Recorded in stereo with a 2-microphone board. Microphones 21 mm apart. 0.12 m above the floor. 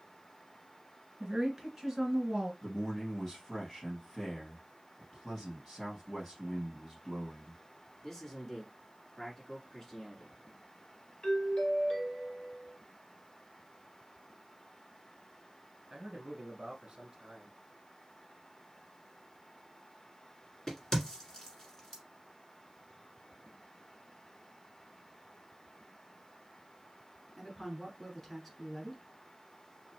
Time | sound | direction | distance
1.2 | a woman speaking | 25° right (ahead or behind) | 1.8 m
2.6 | a man speaking | 15° left (ahead or behind) | 2 m
8.0 | a man speaking | 20° left (ahead or behind) | 1.4 m
11.2 | a doorbell | 35° left (ahead or behind) | 1.8 m
15.9 | a man speaking | 40° right (ahead or behind) | 1.7 m
20.7 | a crack | 20° left (ahead or behind) | 1.4 m
27.4 | a man speaking | 5° left (ahead or behind) | 1.3 m